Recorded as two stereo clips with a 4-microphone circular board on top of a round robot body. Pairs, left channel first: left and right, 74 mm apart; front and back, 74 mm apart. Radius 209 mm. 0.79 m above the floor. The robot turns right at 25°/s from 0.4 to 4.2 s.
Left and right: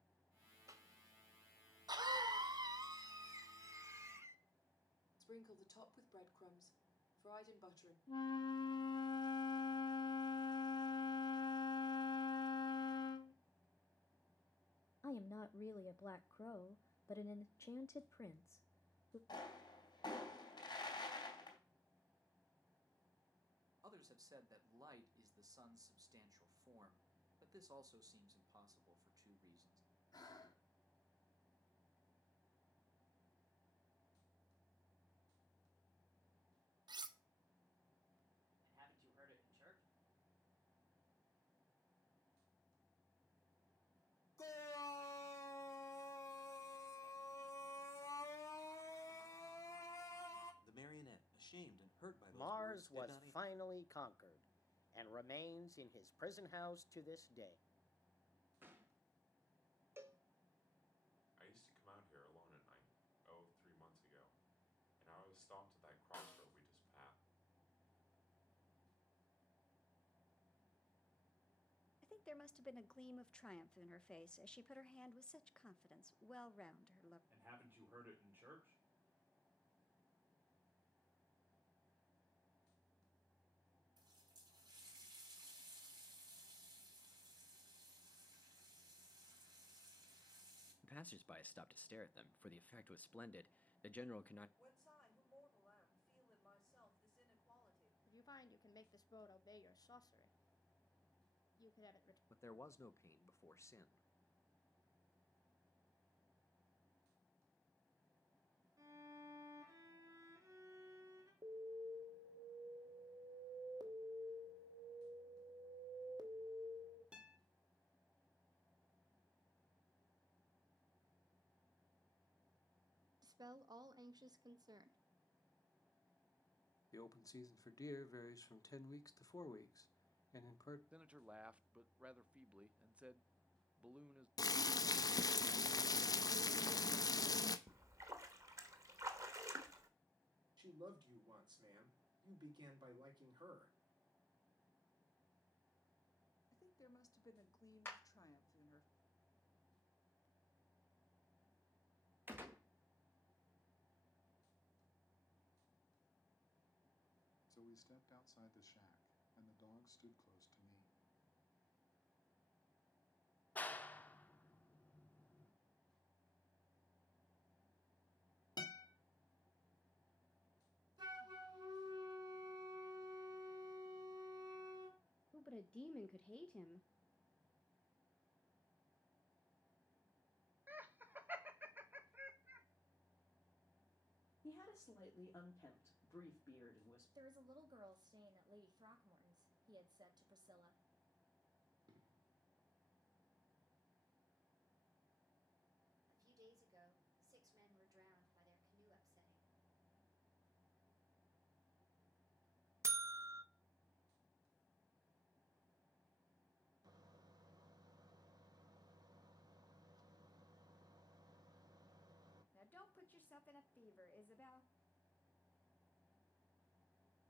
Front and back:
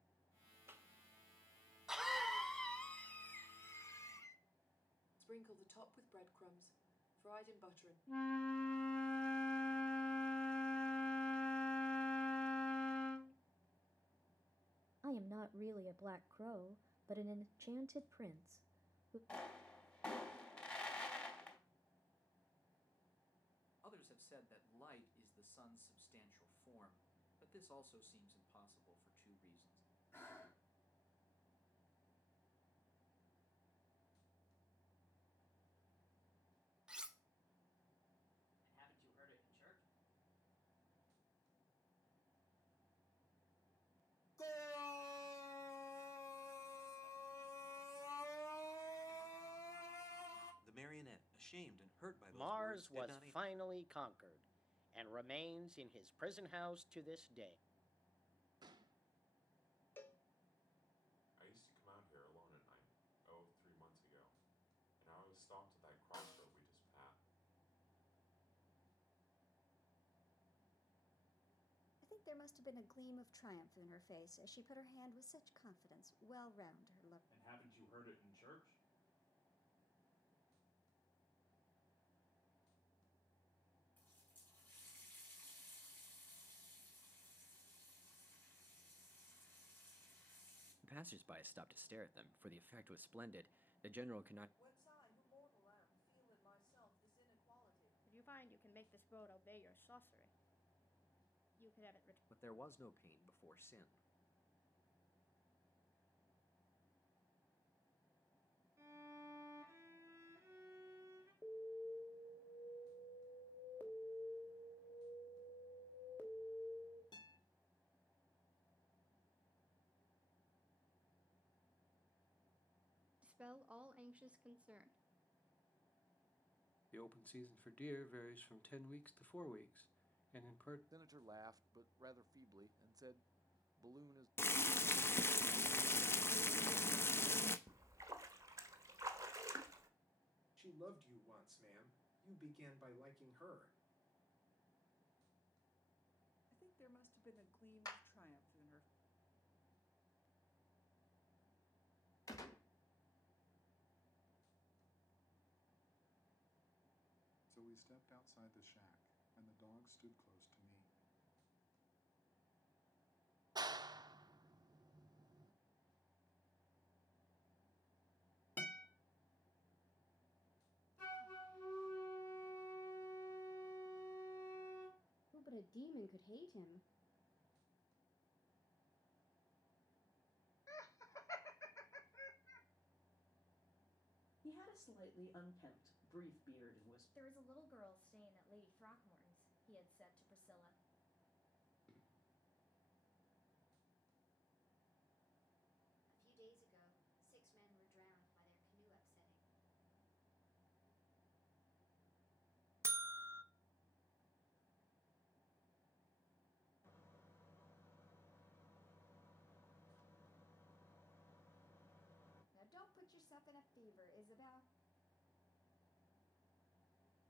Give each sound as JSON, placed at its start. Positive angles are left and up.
{"t": 0.7, "sound": "a cough", "azimuth_deg": -130, "distance_m": 1.2}
{"t": 5.2, "sound": "a woman speaking", "azimuth_deg": 60, "distance_m": 2.5}
{"t": 8.1, "sound": "a flute", "azimuth_deg": 75, "distance_m": 0.8}
{"t": 15.0, "sound": "a woman speaking", "azimuth_deg": 130, "distance_m": 0.5}
{"t": 19.3, "sound": "a pop", "azimuth_deg": 70, "distance_m": 3.0}
{"t": 23.8, "sound": "a man speaking", "azimuth_deg": -60, "distance_m": 1.7}
{"t": 30.1, "sound": "breathing", "azimuth_deg": 55, "distance_m": 1.8}
{"t": 36.9, "sound": "cutlery clinking", "azimuth_deg": -100, "distance_m": 0.6}
{"t": 38.6, "sound": "a man speaking", "azimuth_deg": -50, "distance_m": 4.0}
{"t": 44.4, "sound": "a shout", "azimuth_deg": 40, "distance_m": 3.0}
{"t": 50.6, "sound": "a man speaking", "azimuth_deg": 85, "distance_m": 1.0}
{"t": 52.3, "sound": "a man speaking", "azimuth_deg": 105, "distance_m": 0.7}
{"t": 58.6, "sound": "a gunshot", "azimuth_deg": -155, "distance_m": 0.5}
{"t": 60.0, "sound": "a cowbell", "azimuth_deg": -50, "distance_m": 1.2}
{"t": 61.4, "sound": "a man speaking", "azimuth_deg": 10, "distance_m": 4.5}
{"t": 66.1, "sound": "a snare drum", "azimuth_deg": 25, "distance_m": 2.5}
{"t": 72.0, "sound": "a woman speaking", "azimuth_deg": 15, "distance_m": 0.9}
{"t": 77.3, "sound": "a man speaking", "azimuth_deg": -25, "distance_m": 2.5}
{"t": 84.0, "sound": "a running tap", "azimuth_deg": -65, "distance_m": 4.5}
{"t": 90.8, "sound": "a man speaking", "azimuth_deg": 140, "distance_m": 0.6}
{"t": 94.6, "sound": "a woman speaking", "azimuth_deg": 5, "distance_m": 4.5}
{"t": 98.1, "sound": "a woman speaking", "azimuth_deg": 60, "distance_m": 0.8}
{"t": 102.3, "sound": "a man speaking", "azimuth_deg": 50, "distance_m": 0.9}
{"t": 108.8, "sound": "a violin", "azimuth_deg": -130, "distance_m": 3.0}
{"t": 111.4, "sound": "an alarm", "azimuth_deg": -65, "distance_m": 1.3}
{"t": 117.1, "sound": "a guitar", "azimuth_deg": -15, "distance_m": 1.7}
{"t": 123.2, "sound": "a woman speaking", "azimuth_deg": -110, "distance_m": 0.9}
{"t": 126.9, "sound": "a man speaking", "azimuth_deg": 65, "distance_m": 1.3}
{"t": 130.9, "sound": "a man speaking", "azimuth_deg": -160, "distance_m": 0.6}
{"t": 134.4, "sound": "boiling", "azimuth_deg": 55, "distance_m": 0.8}
{"t": 137.7, "sound": "a splash", "azimuth_deg": -135, "distance_m": 1.3}
{"t": 140.6, "sound": "a man speaking", "azimuth_deg": -90, "distance_m": 3.0}
{"t": 146.5, "sound": "a woman speaking", "azimuth_deg": 60, "distance_m": 1.5}
{"t": 147.8, "sound": "a clap", "azimuth_deg": 30, "distance_m": 3.5}
{"t": 152.3, "sound": "a gunshot", "azimuth_deg": -30, "distance_m": 2.0}
{"t": 157.5, "sound": "a man speaking", "azimuth_deg": 50, "distance_m": 1.4}
{"t": 163.6, "sound": "a clap", "azimuth_deg": 160, "distance_m": 0.6}
{"t": 168.6, "sound": "a guitar", "azimuth_deg": 65, "distance_m": 2.0}
{"t": 171.0, "sound": "a flute", "azimuth_deg": -70, "distance_m": 3.5}
{"t": 175.3, "sound": "a woman speaking", "azimuth_deg": 15, "distance_m": 1.0}
{"t": 180.7, "sound": "laughter", "azimuth_deg": -30, "distance_m": 1.1}
{"t": 184.4, "sound": "a woman speaking", "azimuth_deg": 35, "distance_m": 1.9}
{"t": 187.2, "sound": "a woman speaking", "azimuth_deg": -70, "distance_m": 1.6}
{"t": 191.9, "sound": "an explosion", "azimuth_deg": -85, "distance_m": 0.6}
{"t": 196.1, "sound": "a woman speaking", "azimuth_deg": -55, "distance_m": 4.0}
{"t": 202.8, "sound": "a buzzer", "azimuth_deg": -135, "distance_m": 1.1}
{"t": 206.8, "sound": "a microwave", "azimuth_deg": -60, "distance_m": 0.8}
{"t": 212.5, "sound": "a woman speaking", "azimuth_deg": 25, "distance_m": 1.4}